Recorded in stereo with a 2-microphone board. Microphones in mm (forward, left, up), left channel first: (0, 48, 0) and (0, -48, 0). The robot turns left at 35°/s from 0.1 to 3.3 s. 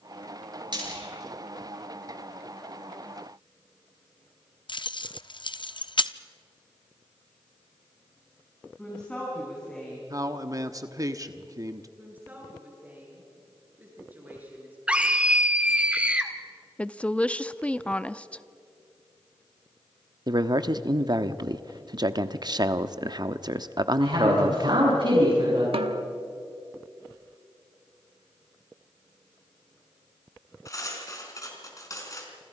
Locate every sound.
0.7 s frying: 50° right (ahead or behind), 8 m; by 1.1 s 60° right (ahead or behind), 8 m
4.7 s keys jangling: 55° left (ahead or behind), 0.6 m
8.8 s a woman speaking: 10° left (ahead or behind), 5 m
10.1 s a man speaking: 40° right (ahead or behind), 1.0 m
12.0 s a woman speaking: 20° right (ahead or behind), 7.5 m
14.9 s a scream: 10° right (ahead or behind), 2.0 m
16.8 s a woman speaking: 10° left (ahead or behind), 0.6 m
20.3 s a man speaking: 45° right (ahead or behind), 0.9 m
24.0 s a man speaking: 60° right (ahead or behind), 6 m
25.7 s a snare drum: 70° right (ahead or behind), 1.3 m
30.6 s cutlery clinking: 35° left (ahead or behind), 3.5 m